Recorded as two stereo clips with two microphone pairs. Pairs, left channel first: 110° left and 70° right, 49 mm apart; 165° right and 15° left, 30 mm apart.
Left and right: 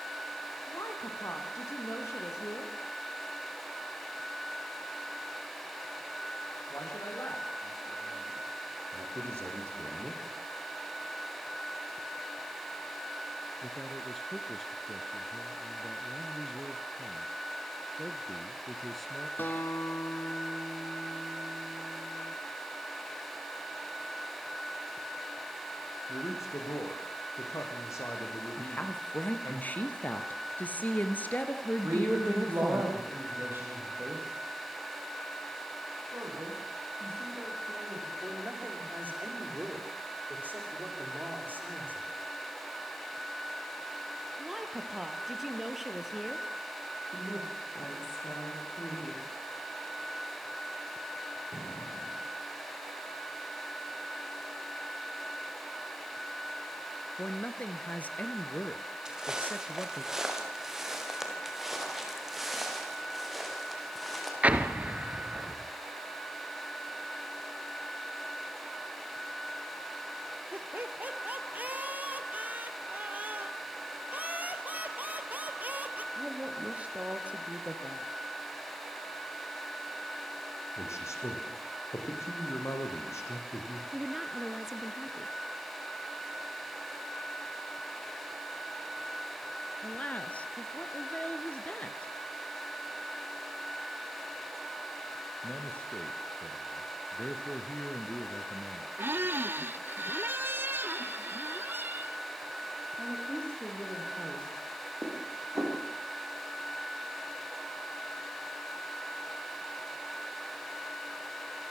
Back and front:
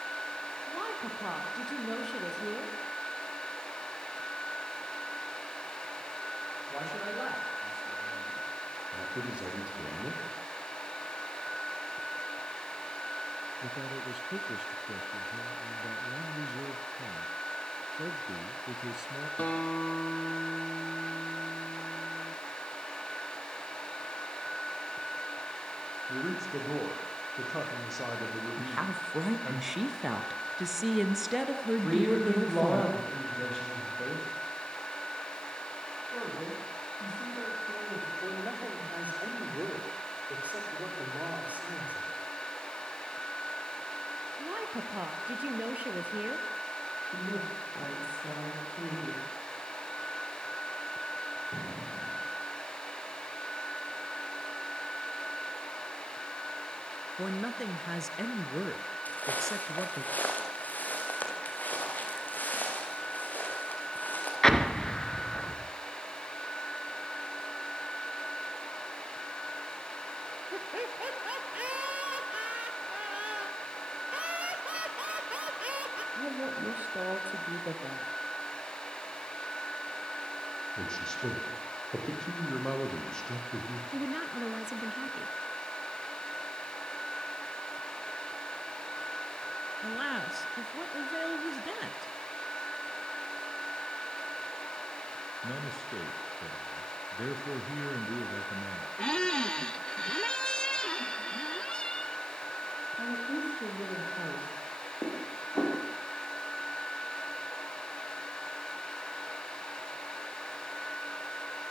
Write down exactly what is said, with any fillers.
Why, Papa? Did you know she was here? Why should I laugh? After the very piano? I thought it was hopeless to question her on that one reserved point. Fredby, with his small... We reached the door, the tucking inside of the room. How frightened she felt to see instead of her dear little father. Nothing has any word except what the law says. Why, Papa? Did you know she was here? Look, I saw her. For nothing has any word except what the... I want your stall to be the best. When she spoke, a peculiar melody struck the ear. He would not otherwise have been happy. Alas, of what avail was that? None escaped, said I. Therefore hear and do as I command. I refuse to live in house.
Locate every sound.
0.7 s a woman speaking: 105° left, 5.5 m
6.7 s a man speaking: 100° left, 9 m
8.9 s a man speaking: 40° right, 5 m
13.6 s a man speaking: 30° left, 1.2 m
19.4 s a guitar: 160° left, 1.9 m
26.1 s a man speaking: 105° left, 5 m
28.6 s a woman speaking: 90° left, 1.8 m
31.8 s a man speaking: 105° right, 8.5 m
36.1 s a man speaking: 105° right, 10 m
38.2 s a man speaking: 20° right, 6.5 m
44.4 s a woman speaking: 15° left, 2.5 m
47.1 s a woman speaking: 150° left, 9.5 m
51.5 s an explosion: 135° left, 5 m
57.2 s a man speaking: 125° left, 1.2 m
59.0 s footsteps: 145° right, 5 m; by 64.3 s 160° right, 7.5 m
64.4 s an explosion: 115° right, 1.5 m
70.5 s laughter: 25° right, 2.5 m
76.1 s a woman speaking: 5° right, 3 m
80.8 s a man speaking: 125° left, 5.5 m
83.9 s a woman speaking: straight ahead, 1.1 m
89.8 s a woman speaking: 105° left, 1.1 m
95.4 s a man speaking: 130° left, 1.9 m
99.0 s a squeak: 110° right, 0.7 m
103.0 s a woman speaking: straight behind, 5.5 m
105.0 s dishes clattering: 120° right, 8.5 m